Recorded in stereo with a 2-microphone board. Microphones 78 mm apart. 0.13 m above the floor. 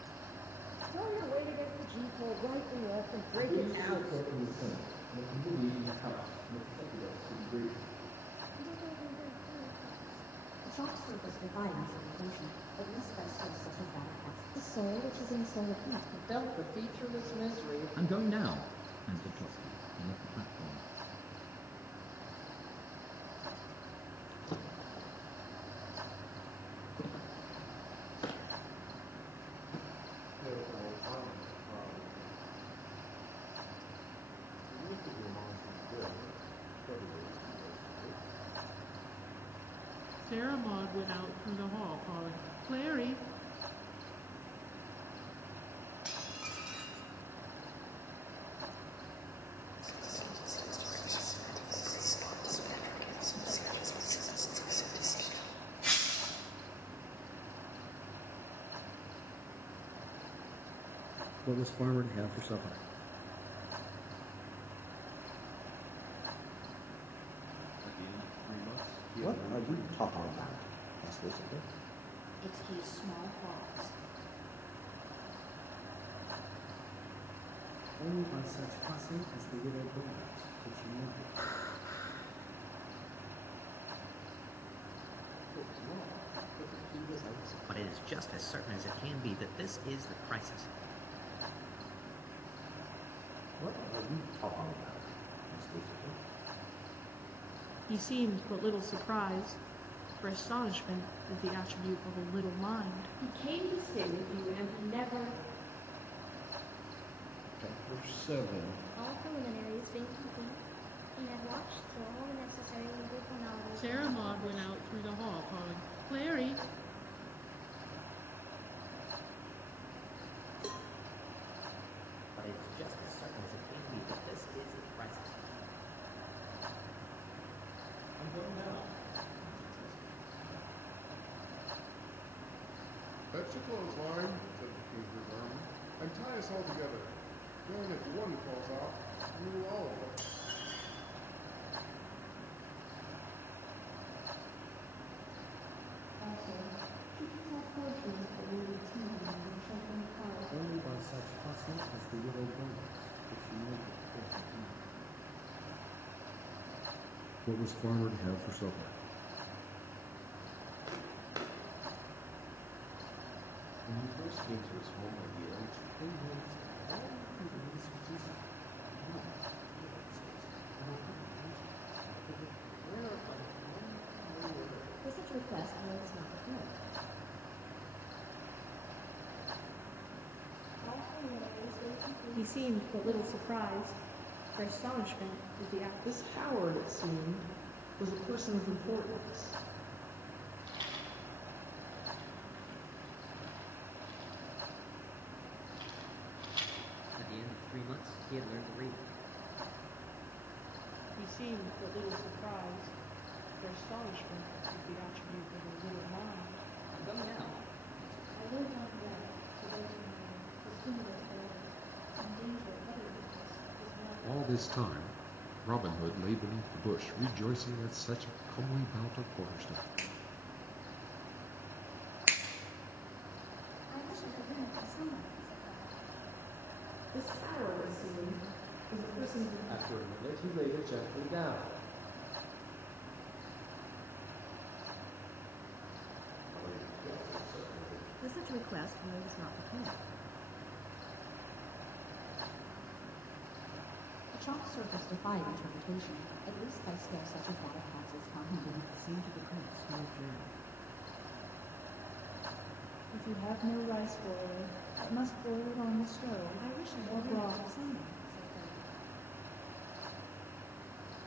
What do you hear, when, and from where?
0.9 s a woman speaking: 65° right (ahead or behind), 3.5 m; by 4.2 s 50° right (ahead or behind), 2 m
3.4 s a man speaking: 45° right (ahead or behind), 7 m
8.6 s a woman speaking: 45° right (ahead or behind), 1.7 m
10.7 s a woman speaking: 45° left (ahead or behind), 7 m
14.5 s a woman speaking: 55° left (ahead or behind), 2.5 m
16.1 s a woman speaking: 5° right (ahead or behind), 5.5 m
18.0 s a man speaking: 15° right (ahead or behind), 1.3 m
24.3 s a drawer: 65° left (ahead or behind), 1.9 m
30.4 s a man speaking: 35° right (ahead or behind), 8.5 m
34.7 s a man speaking: 40° left (ahead or behind), 3.5 m
40.3 s a woman speaking: 20° right (ahead or behind), 1.5 m
46.0 s dishes clattering: 10° right (ahead or behind), 4.5 m
49.8 s whispering: 45° left (ahead or behind), 2.5 m
55.8 s breaking glass: 10° left (ahead or behind), 6.5 m
61.5 s a man speaking: 30° right (ahead or behind), 1.4 m
67.8 s a man speaking: 40° left (ahead or behind), 2 m
69.2 s a man speaking: 50° left (ahead or behind), 3 m
72.4 s a woman speaking: 5° left (ahead or behind), 3.5 m
78.0 s a man speaking: 40° right (ahead or behind), 2.5 m
81.4 s breathing: 40° left (ahead or behind), 1.4 m
85.5 s a woman speaking: 75° left (ahead or behind), 5 m
87.7 s a man speaking: 5° right (ahead or behind), 1.3 m
93.6 s a man speaking: 15° right (ahead or behind), 7.5 m
97.9 s a woman speaking: 10° left (ahead or behind), 1.3 m
103.2 s a woman speaking: 20° right (ahead or behind), 3.5 m
107.6 s a man speaking: 20° left (ahead or behind), 2.5 m
109.0 s a woman speaking: 20° right (ahead or behind), 2 m
113.8 s a woman speaking: centre (ahead or behind), 1.6 m
120.6 s a cowbell: 15° right (ahead or behind), 2 m
122.4 s a man speaking: 30° left (ahead or behind), 4.5 m
128.2 s a man speaking: 60° right (ahead or behind), 8 m
133.3 s a man speaking: 55° right (ahead or behind), 3 m
140.2 s dishes clattering: 20° left (ahead or behind), 4.5 m
146.2 s a woman speaking: 45° right (ahead or behind), 6.5 m
150.5 s a man speaking: 45° right (ahead or behind), 2.5 m
157.5 s a man speaking: 35° left (ahead or behind), 1.4 m
160.9 s footsteps: 55° right (ahead or behind), 3 m
163.9 s a man speaking: 10° left (ahead or behind), 5 m
166.0 s a man speaking: 60° left (ahead or behind), 8 m
172.6 s a man speaking: 70° left (ahead or behind), 8 m
175.0 s a woman speaking: 30° right (ahead or behind), 3.5 m
180.8 s a woman speaking: 70° left (ahead or behind), 6.5 m
182.3 s a woman speaking: 25° right (ahead or behind), 2.5 m
186.1 s a woman speaking: 60° right (ahead or behind), 3.5 m
190.7 s a rattle: 75° right (ahead or behind), 5.5 m
197.2 s a man speaking: 10° right (ahead or behind), 1.8 m
201.2 s a woman speaking: 15° left (ahead or behind), 3 m
206.9 s a man speaking: 5° right (ahead or behind), 6.5 m
208.3 s a woman speaking: 65° right (ahead or behind), 6.5 m
214.2 s a man speaking: 5° right (ahead or behind), 1.2 m
220.0 s a clap: 25° right (ahead or behind), 2.0 m
223.9 s a woman speaking: 45° left (ahead or behind), 8.5 m
227.1 s a woman speaking: 65° right (ahead or behind), 6.5 m
229.7 s a man speaking: 55° right (ahead or behind), 4 m
236.5 s a man speaking: 50° right (ahead or behind), 8 m
238.2 s a woman speaking: 30° right (ahead or behind), 1.2 m
244.3 s a woman speaking: 65° left (ahead or behind), 4.5 m
248.6 s a man speaking: 25° right (ahead or behind), 1.5 m
253.1 s a woman speaking: 50° left (ahead or behind), 3 m
256.6 s a woman speaking: 5° right (ahead or behind), 3 m